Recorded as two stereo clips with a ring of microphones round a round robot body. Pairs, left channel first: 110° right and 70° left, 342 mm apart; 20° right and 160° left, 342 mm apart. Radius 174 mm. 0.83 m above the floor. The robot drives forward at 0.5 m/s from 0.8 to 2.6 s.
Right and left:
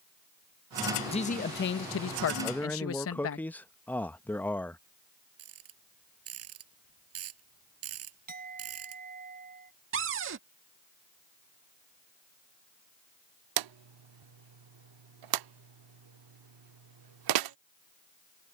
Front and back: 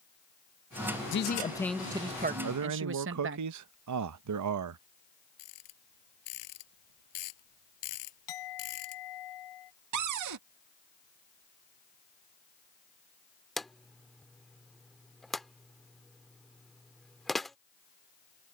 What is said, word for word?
Zizi obtained Titty's pardon, are there and any she was more sent cookies? back. Ah, there are.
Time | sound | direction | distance
1.1 | a man speaking | 50° right | ?
2.4 | a man speaking | 160° left | ?
5.4 | a rattle | 15° left | ?
8.3 | a clink | straight ahead | ?
9.9 | a cupboard door | 120° left | ?
13.6 | a drawer | 65° left | ?